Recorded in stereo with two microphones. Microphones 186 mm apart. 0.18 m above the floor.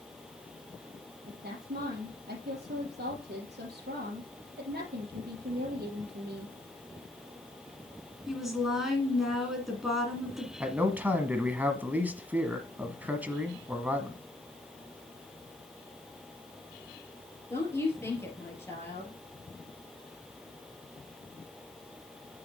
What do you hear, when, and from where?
1.3 s a woman speaking: 60° right (ahead or behind), 3 m
8.3 s a woman speaking: centre (ahead or behind), 2 m
10.6 s a man speaking: 10° right (ahead or behind), 1.1 m
17.5 s a woman speaking: 15° left (ahead or behind), 4 m